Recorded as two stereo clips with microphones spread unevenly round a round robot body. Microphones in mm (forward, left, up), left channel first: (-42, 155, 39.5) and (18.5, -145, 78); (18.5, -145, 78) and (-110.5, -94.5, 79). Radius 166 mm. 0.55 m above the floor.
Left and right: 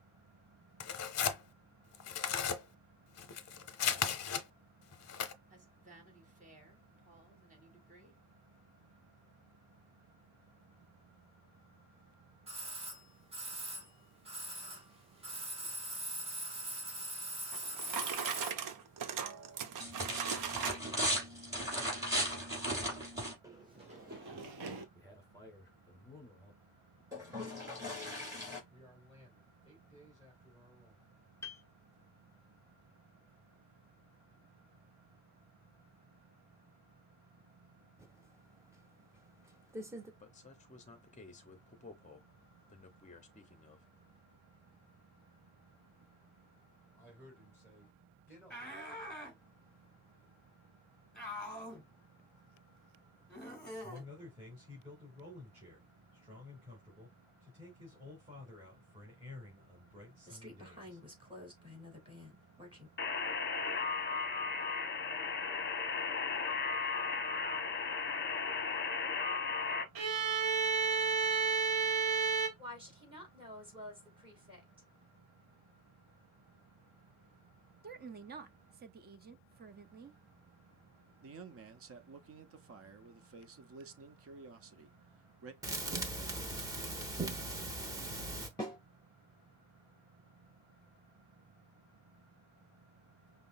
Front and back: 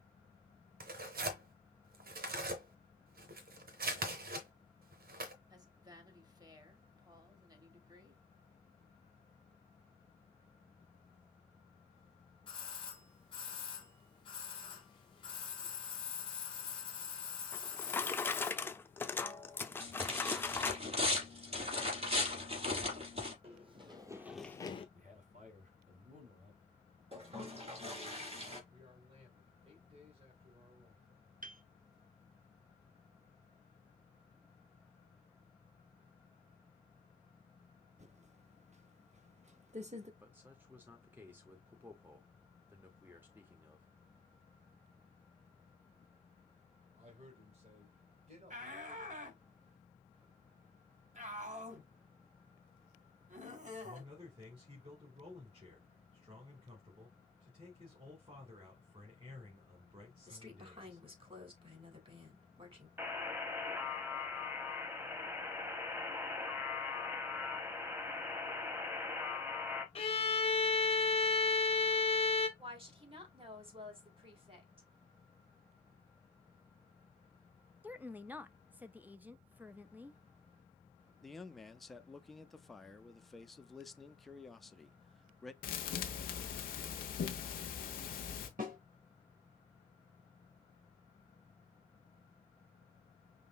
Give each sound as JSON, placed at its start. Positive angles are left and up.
{"t": 0.8, "sound": "tearing paper", "azimuth_deg": 145, "distance_m": 0.7}
{"t": 5.5, "sound": "a woman speaking", "azimuth_deg": -145, "distance_m": 2.0}
{"t": 12.5, "sound": "a doorbell", "azimuth_deg": -10, "distance_m": 1.6}
{"t": 17.5, "sound": "a drawer", "azimuth_deg": -95, "distance_m": 0.9}
{"t": 19.8, "sound": "tearing paper", "azimuth_deg": -155, "distance_m": 3.5}
{"t": 23.4, "sound": "running footsteps", "azimuth_deg": -155, "distance_m": 1.9}
{"t": 24.9, "sound": "a man speaking", "azimuth_deg": 175, "distance_m": 2.0}
{"t": 27.1, "sound": "a toilet flushing", "azimuth_deg": -160, "distance_m": 2.5}
{"t": 28.7, "sound": "a man speaking", "azimuth_deg": -160, "distance_m": 3.0}
{"t": 31.4, "sound": "a piano", "azimuth_deg": 180, "distance_m": 0.6}
{"t": 38.0, "sound": "typing on a keyboard", "azimuth_deg": -160, "distance_m": 1.0}
{"t": 40.2, "sound": "a man speaking", "azimuth_deg": 95, "distance_m": 0.7}
{"t": 47.0, "sound": "a man speaking", "azimuth_deg": -165, "distance_m": 3.0}
{"t": 48.5, "sound": "a shout", "azimuth_deg": -175, "distance_m": 3.0}
{"t": 53.8, "sound": "a man speaking", "azimuth_deg": -150, "distance_m": 2.5}
{"t": 60.3, "sound": "a woman speaking", "azimuth_deg": -155, "distance_m": 3.0}
{"t": 63.0, "sound": "a buzzer", "azimuth_deg": 90, "distance_m": 0.8}
{"t": 70.0, "sound": "a violin", "azimuth_deg": -70, "distance_m": 1.0}
{"t": 72.6, "sound": "a woman speaking", "azimuth_deg": -155, "distance_m": 2.5}
{"t": 77.8, "sound": "a woman speaking", "azimuth_deg": -130, "distance_m": 0.7}
{"t": 81.2, "sound": "a man speaking", "azimuth_deg": -110, "distance_m": 0.8}
{"t": 85.6, "sound": "a thud", "azimuth_deg": 0, "distance_m": 0.7}
{"t": 88.6, "sound": "a snare drum", "azimuth_deg": 180, "distance_m": 2.5}